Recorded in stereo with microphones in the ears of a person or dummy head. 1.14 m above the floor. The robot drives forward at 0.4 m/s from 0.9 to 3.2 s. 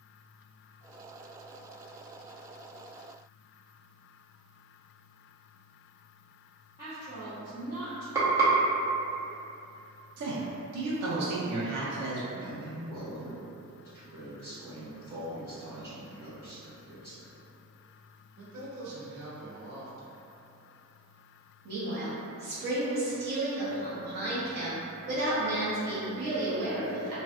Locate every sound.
6.8 s a woman speaking: 20° right (ahead or behind), 1.0 m
8.2 s frying: 15° right (ahead or behind), 0.7 m
10.2 s a man speaking: 80° right, 0.5 m
12.3 s a man speaking: 20° right (ahead or behind), 1.8 m
18.4 s a man speaking: 75° right (ahead or behind), 1.0 m
21.6 s a woman speaking: 55° right (ahead or behind), 0.8 m